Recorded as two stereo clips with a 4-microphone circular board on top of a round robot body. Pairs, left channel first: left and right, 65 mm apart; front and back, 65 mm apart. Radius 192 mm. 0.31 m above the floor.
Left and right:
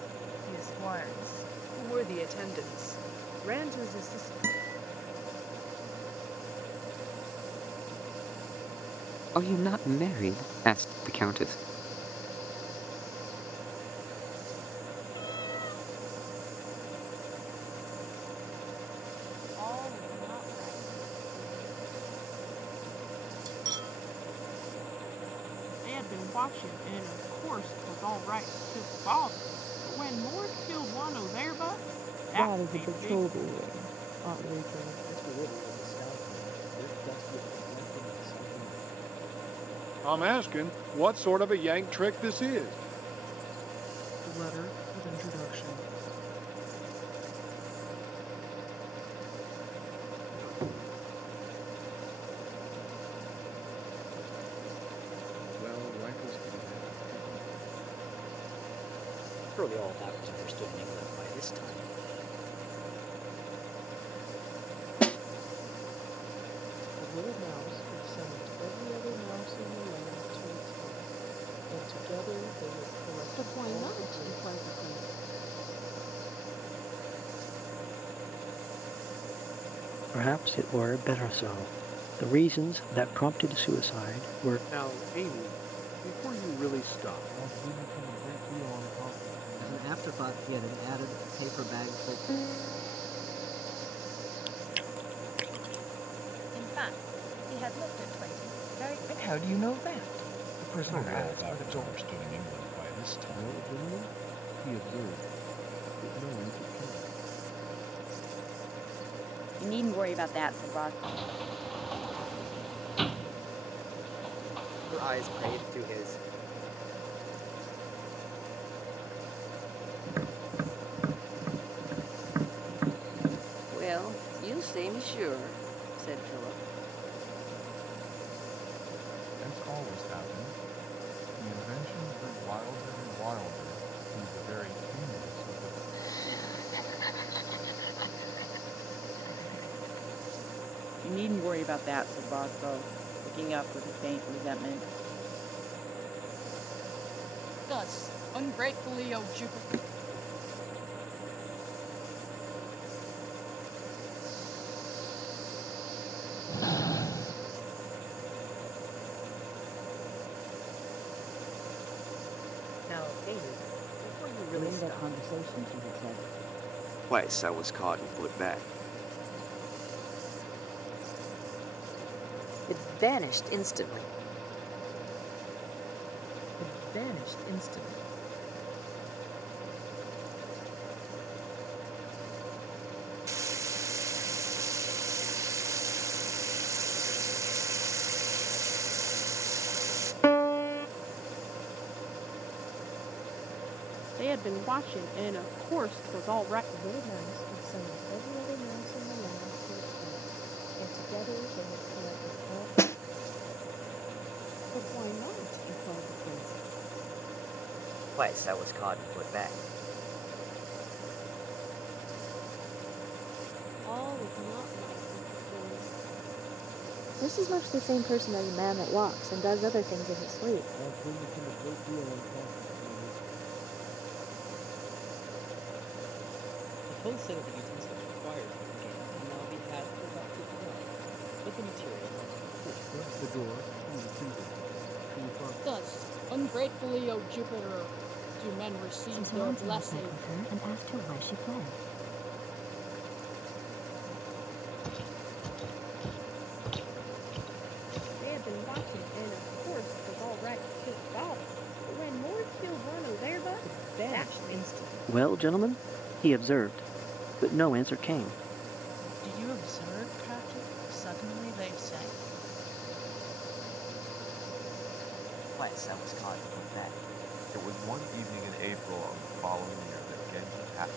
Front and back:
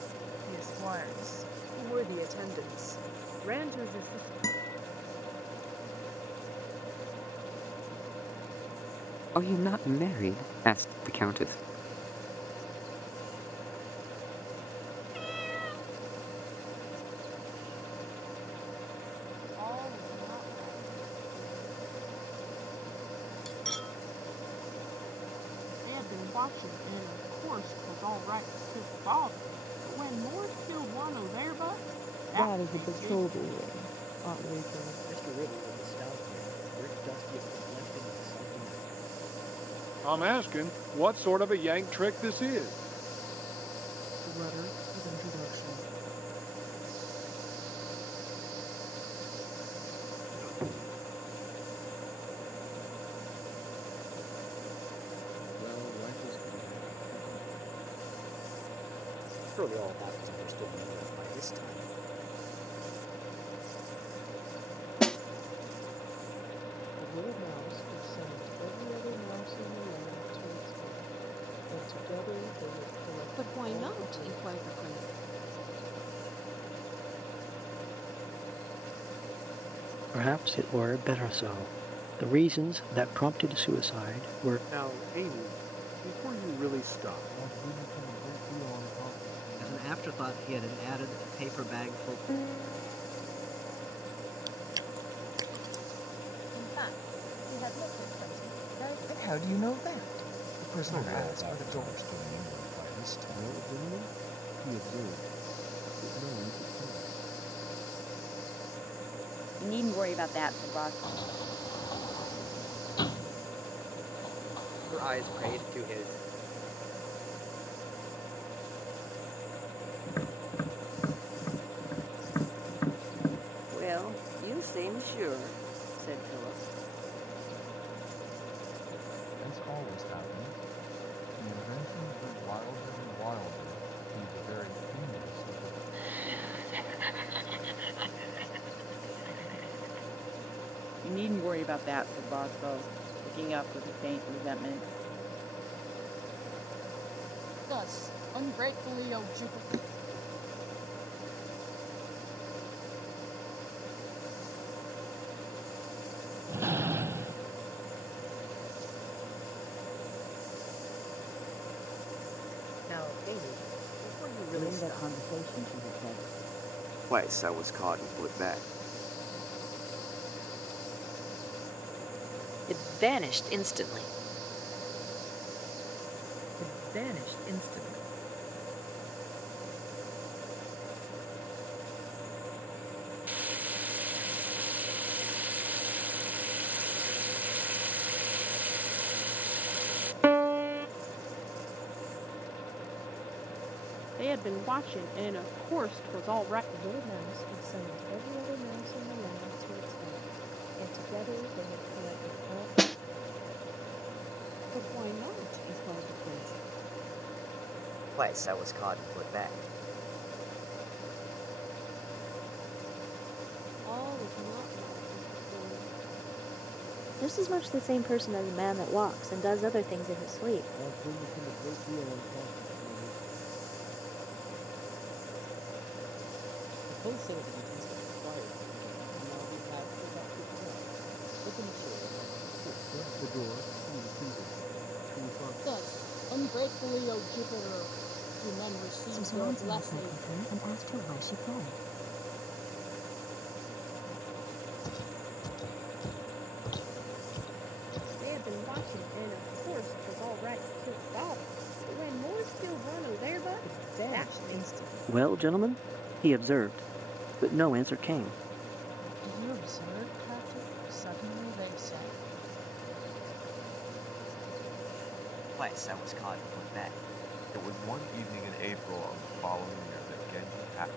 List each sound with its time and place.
0.5 s a woman speaking: 135° left; by 4.3 s 115° right
4.4 s a guitar: 35° right
9.3 s a man speaking: 35° left
15.1 s a cat meowing: 90° left
19.6 s a woman speaking: 155° right
23.4 s cutlery clinking: 85° right
25.8 s a woman speaking: 160° left
32.3 s a woman speaking: 50° right
35.1 s a man speaking: 95° left
40.0 s a man speaking: 140° right
44.2 s a woman speaking: 165° left
50.3 s a squeak: 120° right
55.6 s a man speaking: 15° right
59.6 s a man speaking: 165° left
65.0 s a snare drum: 60° left
67.0 s a woman speaking: 5° right
73.4 s a woman speaking: 90° left
80.1 s a man speaking: 125° left
84.7 s a man speaking: 145° left
87.3 s a man speaking: 15° right
89.6 s a man speaking: 100° right
92.3 s a piano: 40° left
94.5 s chewing: 160° right
96.5 s a woman speaking: 10° right
99.1 s a woman speaking: 30° left
100.9 s a man speaking: 160° right
103.3 s a man speaking: 150° left
109.6 s a woman speaking: 30° left
111.0 s a sliding door: straight ahead
114.9 s a man speaking: 120° right
120.1 s tapping: 45° right
123.7 s a woman speaking: 155° right
129.4 s a man speaking: 15° right
135.9 s laughter: 115° left
141.0 s a woman speaking: 140° right
147.7 s a woman speaking: 175° right
149.7 s a drawer: 145° right
156.5 s a door slam: 125° left
162.9 s a man speaking: 40° left
164.5 s a man speaking: 65° right
167.1 s a man speaking: 170° left
172.7 s a woman speaking: 95° left
176.6 s a woman speaking: 120° left
183.3 s frying: 120° right
190.2 s a piano: 130° left
194.2 s a woman speaking: 130° right
196.7 s a woman speaking: 135° left
202.8 s a snare drum: 85° left
204.7 s a woman speaking: 135° left
208.2 s a man speaking: 145° right
213.8 s a woman speaking: 160° right
217.2 s a woman speaking: 95° right
220.7 s a man speaking: 65° left
226.9 s a man speaking: 170° right
232.9 s a man speaking: 35° left
235.7 s a woman speaking: 10° right
239.1 s a woman speaking: 30° left
244.8 s footsteps: 10° left; by 249.1 s 5° right
248.2 s a woman speaking: 140° left
253.6 s a woman speaking: 35° right
255.1 s a man speaking: 140° left
259.2 s a woman speaking: 175° right
265.6 s a man speaking: 95° left
267.5 s a man speaking: 50° right